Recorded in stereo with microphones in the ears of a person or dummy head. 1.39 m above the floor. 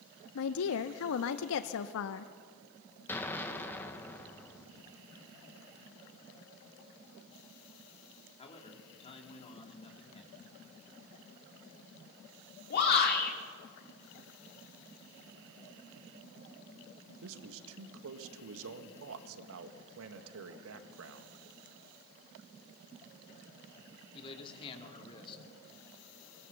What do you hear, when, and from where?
0.3 s a woman speaking: 70° left (ahead or behind), 0.8 m
3.1 s an explosion: 10° left (ahead or behind), 1.8 m
8.4 s a man speaking: 30° left (ahead or behind), 3.5 m
12.7 s a shout: 50° left (ahead or behind), 4 m
17.2 s a man speaking: 80° right, 1.4 m
24.1 s a man speaking: 30° left (ahead or behind), 3 m